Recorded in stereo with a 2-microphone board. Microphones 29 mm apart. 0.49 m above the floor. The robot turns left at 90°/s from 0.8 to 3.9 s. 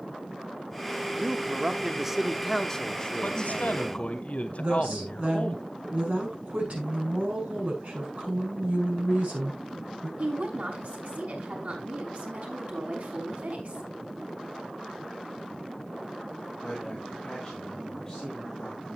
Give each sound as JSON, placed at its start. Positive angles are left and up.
{"t": 1.2, "sound": "a man speaking", "azimuth_deg": -80, "distance_m": 0.8}
{"t": 3.2, "sound": "a man speaking", "azimuth_deg": 135, "distance_m": 1.2}
{"t": 4.6, "sound": "a woman speaking", "side_deg": -60, "distance_m": 6.5}
{"t": 10.2, "sound": "a woman speaking", "side_deg": -70, "distance_m": 5.5}
{"t": 16.6, "sound": "a man speaking", "side_deg": 20, "distance_m": 4.0}